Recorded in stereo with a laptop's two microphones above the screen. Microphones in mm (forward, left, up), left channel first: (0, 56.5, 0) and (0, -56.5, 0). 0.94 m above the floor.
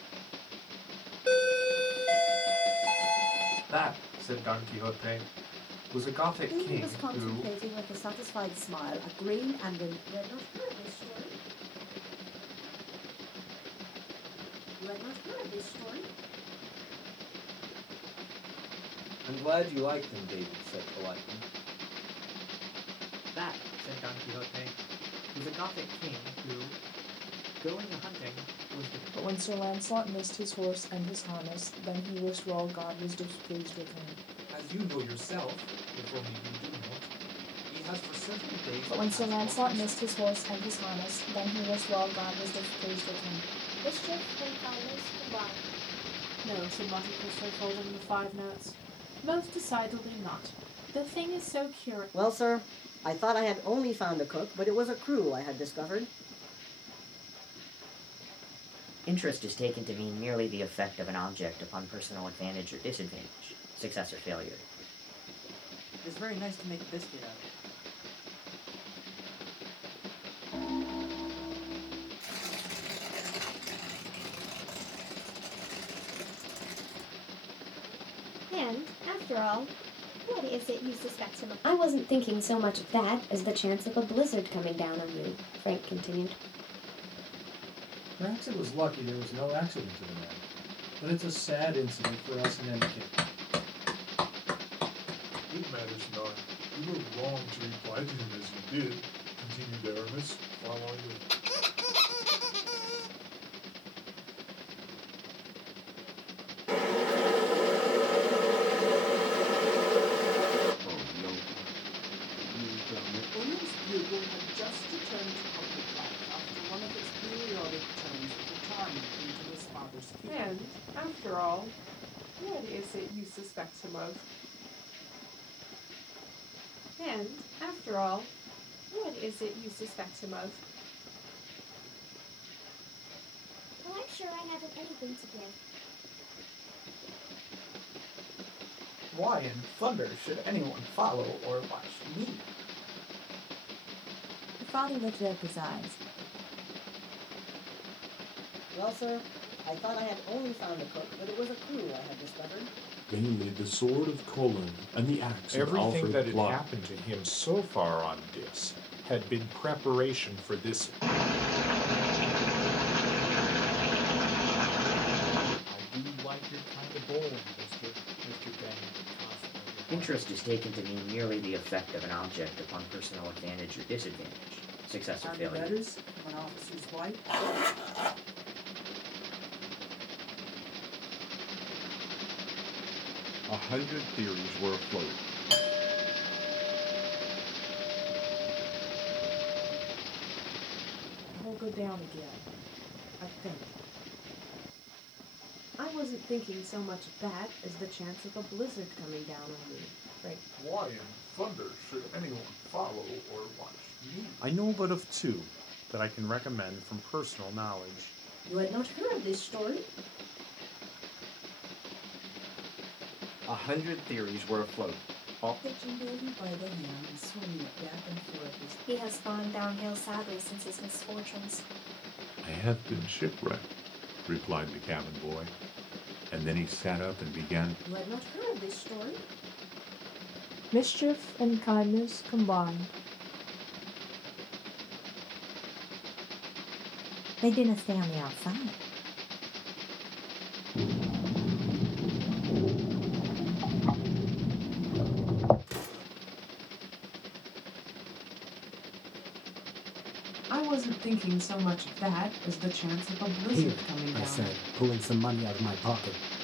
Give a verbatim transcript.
That, said Don Quixote, was a Gothic king who... He was contemplating with a satisfied smile a green and an... You had not heard this story? You had not heard this story? I'm glad you like them, David said politely. That, said Don Quixote, was a Gothic king who, going a-hunting, was the... But when Sir Lancelot missed his horse and his harness, then he wished well God was displeased with him. As you know yourself, if only you do not, he has for several days... But when Sir Lancelot missed his horse and his harness, then he wished well God was displeased with him. Mischief and kindness combined. No, said Monte Cristo, folding the five notes. Most decidedly not. The thing is so curious. Well, sir, I thought I had only found a cook, but it was a crew I had discovered. Interest is taken to mean merely the effect of an object upon personal advantage or disadvantage, success or failure. It's very nice to make biscuit out of it. And, after all, what is it you suspect him of? I wasn't thinking so much of that as the chance of a blizzard coming down on you, Frank continued. Perhaps it was lucky there was no accident to the man, but it's a sad incident for us in any case. It matters not. You were wrong to reply to him as you did, continued Aramis, following the... And, after all, what is it you suspect him of? And, after all, what is it you suspect him of? Well, I'm sure I haven't anything to give. Why in thunder should anyone follow or watch me? The father lifted up his eyes. Well, sir, I thought I had only found a cook, but it was a crew I had discovered. Then he laid the sword of Colin and the axe of Alfred Everything that had Blood. happened to him so far on Dis had been preparation for this. I do like your kind of bold, Mister Mister Benning. Interest is taken to mean merely the effect of an object upon personal advantage or disadvantage, success or failure. Letters from an officer's wife. A hundred theories were afloat. I'll go down again, I think. I wasn't thinking so much of that as the chance of a blizzard coming down on me, Frank. Why in thunder should anyone follow or watch me? I know but of two that I can recommend from personal knowledge. You had not heard this story? A hundred theories were afloat. All pitching baby by the hand and swinging it back and forth. He has gone downhill sadly since his misfortunes. I have been shipwrecked, replied the cabin boy. And then he sat up and began. You had not heard this story? Mischief and kindness combined. They didn't stay on the outside. I wasn't thinking so much of that as the chance of a blizzard Here, coming down. I said, pulling some money out of my pocket.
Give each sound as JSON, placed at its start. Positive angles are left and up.
{"t": 1.3, "sound": "a doorbell", "side_deg": 15, "distance_m": 0.7}
{"t": 3.7, "sound": "a man speaking", "side_deg": -30, "distance_m": 2.0}
{"t": 6.5, "sound": "a woman speaking", "side_deg": 20, "distance_m": 0.7}
{"t": 10.1, "sound": "a woman speaking", "side_deg": -15, "distance_m": 1.1}
{"t": 14.8, "sound": "a woman speaking", "side_deg": 20, "distance_m": 1.5}
{"t": 19.3, "sound": "a man speaking", "side_deg": -65, "distance_m": 1.5}
{"t": 23.4, "sound": "a man speaking", "side_deg": -10, "distance_m": 1.4}
{"t": 29.1, "sound": "a woman speaking", "side_deg": 40, "distance_m": 0.7}
{"t": 34.5, "sound": "a man speaking", "side_deg": -55, "distance_m": 1.6}
{"t": 38.9, "sound": "a woman speaking", "side_deg": -20, "distance_m": 1.5}
{"t": 43.8, "sound": "a woman speaking", "side_deg": -30, "distance_m": 1.9}
{"t": 46.4, "sound": "a woman speaking", "side_deg": -55, "distance_m": 1.5}
{"t": 52.1, "sound": "a man speaking", "side_deg": -5, "distance_m": 1.1}
{"t": 59.1, "sound": "a man speaking", "side_deg": -15, "distance_m": 0.6}
{"t": 66.0, "sound": "a man speaking", "side_deg": 25, "distance_m": 0.7}
{"t": 70.5, "sound": "a piano", "side_deg": 30, "distance_m": 1.2}
{"t": 72.2, "sound": "tearing paper", "side_deg": -35, "distance_m": 1.7}
{"t": 78.5, "sound": "a woman speaking", "side_deg": -70, "distance_m": 1.2}
{"t": 81.6, "sound": "a woman speaking", "side_deg": 60, "distance_m": 0.9}
{"t": 88.2, "sound": "a man speaking", "side_deg": -65, "distance_m": 1.9}
{"t": 92.0, "sound": "a clap", "side_deg": 15, "distance_m": 1.1}
{"t": 95.5, "sound": "a man speaking", "side_deg": -40, "distance_m": 1.8}
{"t": 101.3, "sound": "a squeak", "side_deg": 85, "distance_m": 0.5}
{"t": 106.7, "sound": "boiling", "side_deg": -10, "distance_m": 1.7}
{"t": 110.8, "sound": "a man speaking", "side_deg": 15, "distance_m": 1.3}
{"t": 113.3, "sound": "a woman speaking", "side_deg": -20, "distance_m": 1.7}
{"t": 120.3, "sound": "a woman speaking", "side_deg": -30, "distance_m": 2.0}
{"t": 127.0, "sound": "a woman speaking", "side_deg": -10, "distance_m": 1.8}
{"t": 133.8, "sound": "a woman speaking", "side_deg": -70, "distance_m": 0.9}
{"t": 139.1, "sound": "a man speaking", "side_deg": -50, "distance_m": 1.6}
{"t": 144.6, "sound": "a woman speaking", "side_deg": -25, "distance_m": 0.5}
{"t": 148.8, "sound": "a man speaking", "side_deg": 70, "distance_m": 0.9}
{"t": 153.1, "sound": "a man speaking", "side_deg": 50, "distance_m": 0.7}
{"t": 155.5, "sound": "a man speaking", "side_deg": -5, "distance_m": 0.8}
{"t": 161.0, "sound": "boiling", "side_deg": -30, "distance_m": 1.3}
{"t": 165.7, "sound": "a man speaking", "side_deg": 50, "distance_m": 1.0}
{"t": 169.9, "sound": "a man speaking", "side_deg": 10, "distance_m": 1.3}
{"t": 175.2, "sound": "a woman speaking", "side_deg": -25, "distance_m": 2.0}
{"t": 177.3, "sound": "a zipper", "side_deg": 60, "distance_m": 0.9}
{"t": 183.5, "sound": "a man speaking", "side_deg": -5, "distance_m": 0.6}
{"t": 185.5, "sound": "a clink", "side_deg": -60, "distance_m": 0.6}
{"t": 191.3, "sound": "a woman speaking", "side_deg": -20, "distance_m": 1.1}
{"t": 195.8, "sound": "a woman speaking", "side_deg": -20, "distance_m": 1.0}
{"t": 200.6, "sound": "a man speaking", "side_deg": 40, "distance_m": 1.8}
{"t": 204.4, "sound": "a man speaking", "side_deg": -30, "distance_m": 0.5}
{"t": 208.5, "sound": "a woman speaking", "side_deg": -70, "distance_m": 1.6}
{"t": 213.5, "sound": "a man speaking", "side_deg": -15, "distance_m": 1.4}
{"t": 215.6, "sound": "a woman speaking", "side_deg": -35, "distance_m": 2.0}
{"t": 218.9, "sound": "a woman speaking", "side_deg": 10, "distance_m": 1.7}
{"t": 222.4, "sound": "a man speaking", "side_deg": -10, "distance_m": 0.6}
{"t": 227.8, "sound": "a woman speaking", "side_deg": 45, "distance_m": 1.3}
{"t": 230.7, "sound": "a woman speaking", "side_deg": 30, "distance_m": 0.6}
{"t": 237.4, "sound": "a woman speaking", "side_deg": 15, "distance_m": 0.5}
{"t": 240.8, "sound": "breathing", "side_deg": 10, "distance_m": 0.6}
{"t": 245.7, "sound": "an explosion", "side_deg": -30, "distance_m": 1.9}
{"t": 250.5, "sound": "a woman speaking", "side_deg": -30, "distance_m": 2.0}
{"t": 253.5, "sound": "a man speaking", "side_deg": -25, "distance_m": 0.6}